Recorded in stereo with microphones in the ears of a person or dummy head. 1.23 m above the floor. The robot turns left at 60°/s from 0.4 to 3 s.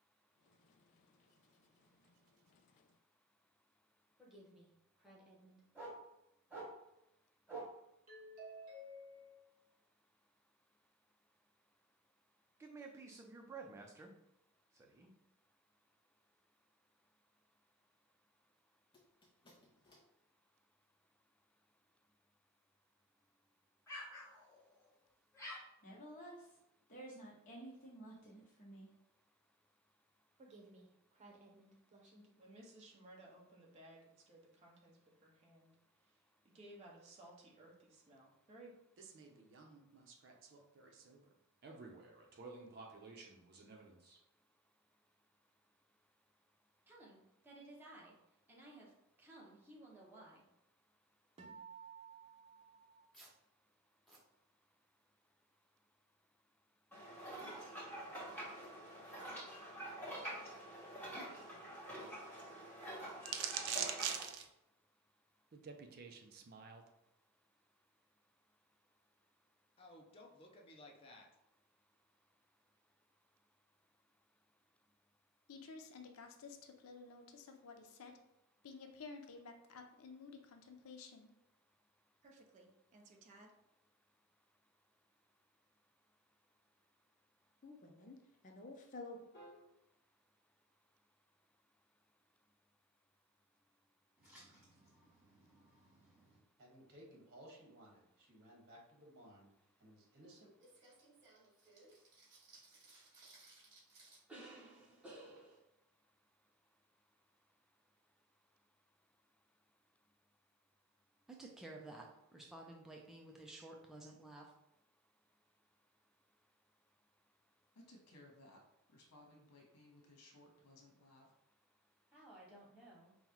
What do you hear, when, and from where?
4.2 s a woman speaking: 5° right (ahead or behind), 1.3 m
5.8 s a dog barking: 15° right (ahead or behind), 2.0 m
8.1 s a doorbell: 50° right (ahead or behind), 1.9 m
12.6 s a man speaking: 20° right (ahead or behind), 0.6 m
18.9 s a squeak: 20° left (ahead or behind), 0.7 m
23.9 s an explosion: 10° left (ahead or behind), 1.4 m
25.8 s a woman speaking: 40° left (ahead or behind), 1.2 m
30.4 s a woman speaking: 40° right (ahead or behind), 0.9 m
32.4 s a woman speaking: 40° right (ahead or behind), 1.3 m
39.0 s a woman speaking: 65° right (ahead or behind), 0.9 m
41.6 s a man speaking: 50° right (ahead or behind), 0.8 m
46.9 s a woman speaking: 15° right (ahead or behind), 1.1 m
51.4 s a guitar: 35° right (ahead or behind), 0.8 m
53.1 s tearing paper: 5° right (ahead or behind), 1.1 m
56.9 s dishes clattering: 10° left (ahead or behind), 1.2 m
63.2 s crumpling: 70° right (ahead or behind), 0.6 m
65.5 s a man speaking: 45° right (ahead or behind), 0.6 m
69.8 s a man speaking: 30° left (ahead or behind), 0.6 m
75.5 s a woman speaking: 80° left, 0.7 m
82.2 s a woman speaking: 40° right (ahead or behind), 0.9 m
87.6 s a woman speaking: 35° left (ahead or behind), 0.6 m
89.3 s a piano: 50° left (ahead or behind), 1.4 m
94.2 s a splash: 10° right (ahead or behind), 1.5 m
96.6 s a man speaking: 60° right (ahead or behind), 1.8 m
100.6 s crumpling: 30° right (ahead or behind), 1.9 m
104.3 s a cough: 5° right (ahead or behind), 1.0 m
111.3 s a woman speaking: centre (ahead or behind), 0.6 m
117.8 s a woman speaking: 85° left, 1.2 m
122.1 s a woman speaking: 10° right (ahead or behind), 1.7 m